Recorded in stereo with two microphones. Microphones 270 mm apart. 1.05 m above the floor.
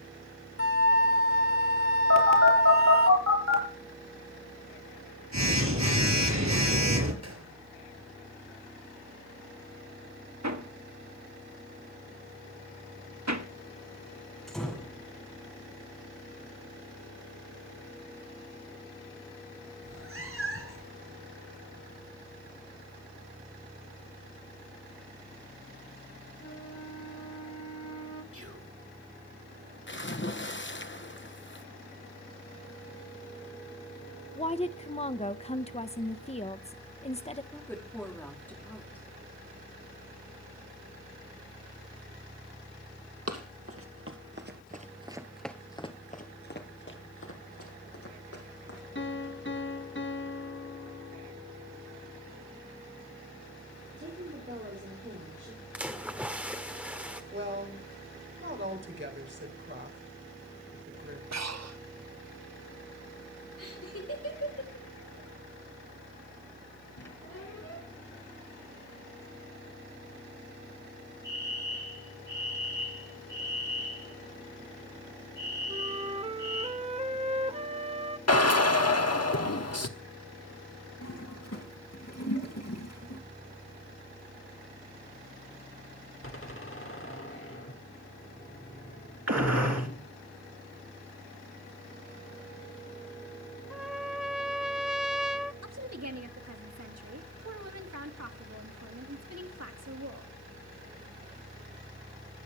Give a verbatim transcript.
Why did Kumongo come to us in the fields instead of... Put poor Ralph to out. Taking the bellows and hinge. Well, not altogether, said Croft.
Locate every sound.
0.6 s a flute: 50° left (ahead or behind), 0.9 m
2.1 s a phone buzzing: 80° right, 5 m
7.2 s a gunshot: 75° right (ahead or behind), 4 m
10.4 s hammering: 75° right (ahead or behind), 1.5 m
14.5 s a door slam: centre (ahead or behind), 6 m
19.8 s a cat meowing: 55° right (ahead or behind), 1.8 m
26.4 s a flute: 65° left (ahead or behind), 2.5 m
28.3 s whispering: 55° right (ahead or behind), 3.5 m
29.9 s a splash: 45° left (ahead or behind), 1.0 m
34.4 s a woman speaking: 25° left (ahead or behind), 0.7 m
37.5 s a woman speaking: 5° left (ahead or behind), 3 m
43.3 s running footsteps: 65° right (ahead or behind), 2.5 m; by 48.8 s 65° left (ahead or behind), 4 m
49.0 s a piano: 45° left (ahead or behind), 1.7 m
54.0 s a woman speaking: 45° right (ahead or behind), 4 m
55.7 s a splash: 5° right (ahead or behind), 1.6 m
57.3 s a woman speaking: 45° right (ahead or behind), 4 m
61.3 s breathing: 75° right (ahead or behind), 0.5 m
63.6 s laughter: 60° left (ahead or behind), 4.5 m
67.0 s a squeak: 65° left (ahead or behind), 4 m
71.2 s a fire alarm: 45° right (ahead or behind), 7.5 m
75.7 s a flute: 20° right (ahead or behind), 0.6 m
78.3 s a drill: 65° left (ahead or behind), 1.1 m
81.0 s a toilet flushing: 70° left (ahead or behind), 2.5 m
86.2 s a door slam: 50° left (ahead or behind), 2.5 m
89.3 s a gunshot: 65° right (ahead or behind), 2 m
93.7 s a trumpet: centre (ahead or behind), 1.0 m
95.6 s a woman speaking: 70° right (ahead or behind), 1.9 m